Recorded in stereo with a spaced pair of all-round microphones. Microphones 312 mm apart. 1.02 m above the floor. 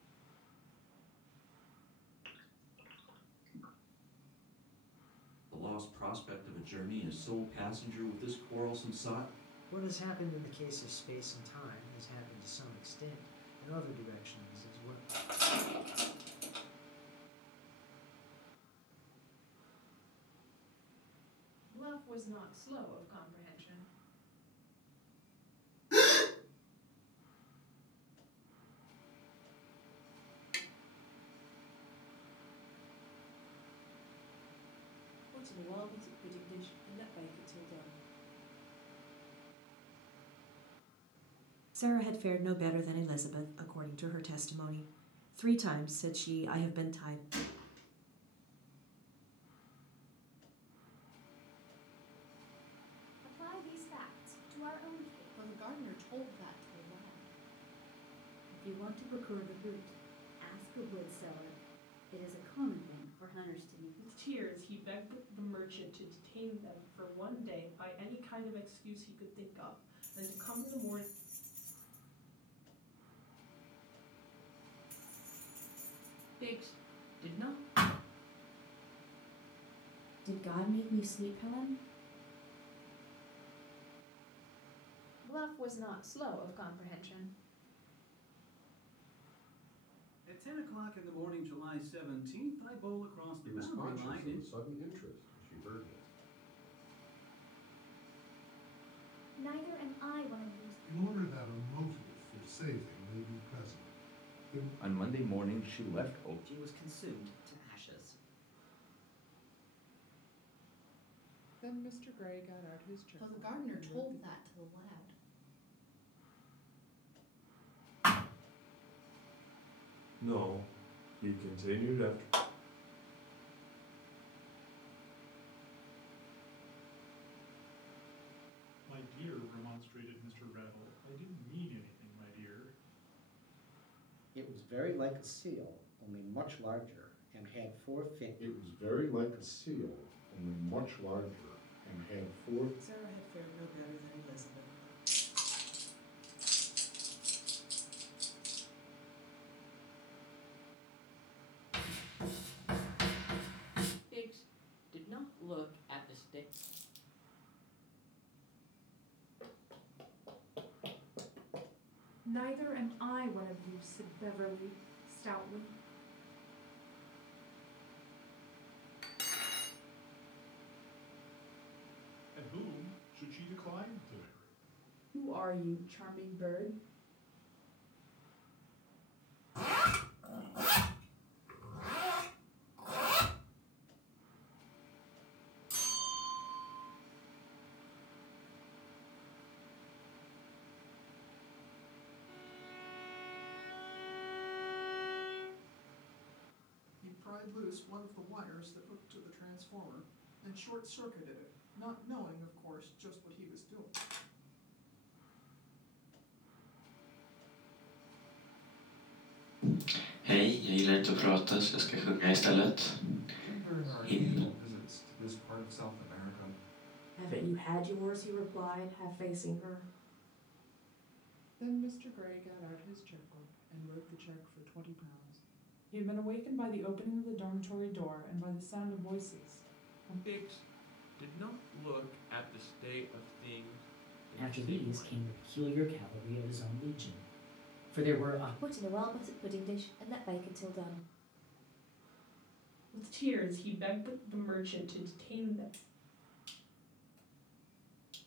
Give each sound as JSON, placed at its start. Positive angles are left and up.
{"t": 2.2, "sound": "a gasp", "side_deg": -40, "distance_m": 1.4}
{"t": 5.5, "sound": "a man speaking", "side_deg": -35, "distance_m": 2.0}
{"t": 9.7, "sound": "a man speaking", "side_deg": 65, "distance_m": 0.6}
{"t": 15.1, "sound": "a rattle", "side_deg": -55, "distance_m": 1.4}
{"t": 21.7, "sound": "a woman speaking", "side_deg": -30, "distance_m": 2.0}
{"t": 25.9, "sound": "a gasp", "side_deg": 45, "distance_m": 0.9}
{"t": 30.5, "sound": "tapping", "side_deg": 30, "distance_m": 0.5}
{"t": 35.3, "sound": "a woman speaking", "side_deg": 20, "distance_m": 0.8}
{"t": 41.8, "sound": "a woman speaking", "side_deg": -60, "distance_m": 0.5}
{"t": 47.3, "sound": "a gunshot", "side_deg": -45, "distance_m": 1.3}
{"t": 53.2, "sound": "a woman speaking", "side_deg": 20, "distance_m": 1.3}
{"t": 55.4, "sound": "a woman speaking", "side_deg": -20, "distance_m": 0.7}
{"t": 58.5, "sound": "a woman speaking", "side_deg": -60, "distance_m": 1.1}
{"t": 64.0, "sound": "a woman speaking", "side_deg": -60, "distance_m": 1.3}
{"t": 70.0, "sound": "keys jangling", "side_deg": -25, "distance_m": 2.0}
{"t": 76.4, "sound": "a man speaking", "side_deg": -50, "distance_m": 1.8}
{"t": 77.8, "sound": "a thud", "side_deg": -40, "distance_m": 1.4}
{"t": 80.2, "sound": "a woman speaking", "side_deg": 35, "distance_m": 1.0}
{"t": 85.2, "sound": "a woman speaking", "side_deg": 10, "distance_m": 1.0}
{"t": 90.3, "sound": "a man speaking", "side_deg": -50, "distance_m": 1.4}
{"t": 93.4, "sound": "a man speaking", "side_deg": -20, "distance_m": 2.0}
{"t": 99.4, "sound": "a woman speaking", "side_deg": 25, "distance_m": 1.5}
{"t": 100.8, "sound": "a man speaking", "side_deg": -20, "distance_m": 2.0}
{"t": 104.8, "sound": "a man speaking", "side_deg": 5, "distance_m": 0.7}
{"t": 106.5, "sound": "a man speaking", "side_deg": -50, "distance_m": 1.3}
{"t": 111.6, "sound": "a woman speaking", "side_deg": 30, "distance_m": 0.5}
{"t": 113.2, "sound": "a woman speaking", "side_deg": -15, "distance_m": 1.3}
{"t": 118.0, "sound": "a thud", "side_deg": -5, "distance_m": 1.5}
{"t": 120.2, "sound": "a man speaking", "side_deg": -65, "distance_m": 0.7}
{"t": 122.3, "sound": "a clap", "side_deg": -70, "distance_m": 1.5}
{"t": 128.9, "sound": "a man speaking", "side_deg": -35, "distance_m": 2.0}
{"t": 134.3, "sound": "a man speaking", "side_deg": -40, "distance_m": 0.7}
{"t": 138.4, "sound": "a man speaking", "side_deg": 25, "distance_m": 1.1}
{"t": 142.8, "sound": "a woman speaking", "side_deg": -40, "distance_m": 0.8}
{"t": 145.1, "sound": "chewing", "side_deg": -55, "distance_m": 1.1}
{"t": 151.7, "sound": "writing", "side_deg": -50, "distance_m": 1.8}
{"t": 154.1, "sound": "a man speaking", "side_deg": 15, "distance_m": 0.9}
{"t": 156.5, "sound": "crumpling", "side_deg": 65, "distance_m": 0.8}
{"t": 159.4, "sound": "running footsteps", "side_deg": 20, "distance_m": 1.0}
{"t": 162.2, "sound": "a woman speaking", "side_deg": -40, "distance_m": 1.1}
{"t": 169.0, "sound": "cutlery clinking", "side_deg": 35, "distance_m": 0.5}
{"t": 172.3, "sound": "a man speaking", "side_deg": -30, "distance_m": 2.5}
{"t": 175.1, "sound": "a woman speaking", "side_deg": -25, "distance_m": 1.4}
{"t": 179.6, "sound": "a zipper", "side_deg": -10, "distance_m": 1.8}
{"t": 185.7, "sound": "a bell", "side_deg": -30, "distance_m": 1.1}
{"t": 192.3, "sound": "a violin", "side_deg": 5, "distance_m": 0.7}
{"t": 197.0, "sound": "a woman speaking", "side_deg": -75, "distance_m": 1.5}
{"t": 203.9, "sound": "a camera shutter", "side_deg": 65, "distance_m": 0.7}
{"t": 209.6, "sound": "singing", "side_deg": -50, "distance_m": 1.6}
{"t": 213.4, "sound": "a man speaking", "side_deg": -65, "distance_m": 1.4}
{"t": 217.2, "sound": "a woman speaking", "side_deg": 35, "distance_m": 1.7}
{"t": 221.6, "sound": "a woman speaking", "side_deg": -25, "distance_m": 1.1}
{"t": 225.9, "sound": "a woman speaking", "side_deg": 20, "distance_m": 1.0}
{"t": 230.2, "sound": "a man speaking", "side_deg": 60, "distance_m": 0.7}
{"t": 234.4, "sound": "a man speaking", "side_deg": -70, "distance_m": 1.4}
{"t": 238.6, "sound": "a woman speaking", "side_deg": 0, "distance_m": 0.6}
{"t": 242.9, "sound": "a woman speaking", "side_deg": -30, "distance_m": 1.8}
{"t": 245.7, "sound": "a finger snap", "side_deg": -35, "distance_m": 1.4}